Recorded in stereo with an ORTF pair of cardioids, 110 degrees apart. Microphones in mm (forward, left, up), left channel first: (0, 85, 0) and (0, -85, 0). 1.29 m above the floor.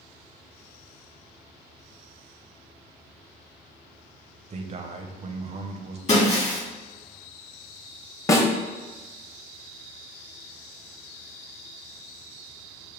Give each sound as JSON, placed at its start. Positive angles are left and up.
{"t": 4.5, "sound": "a man speaking", "azimuth_deg": -40, "distance_m": 0.6}
{"t": 6.1, "sound": "breaking glass", "azimuth_deg": 40, "distance_m": 1.5}
{"t": 8.3, "sound": "a snare drum", "azimuth_deg": 20, "distance_m": 0.8}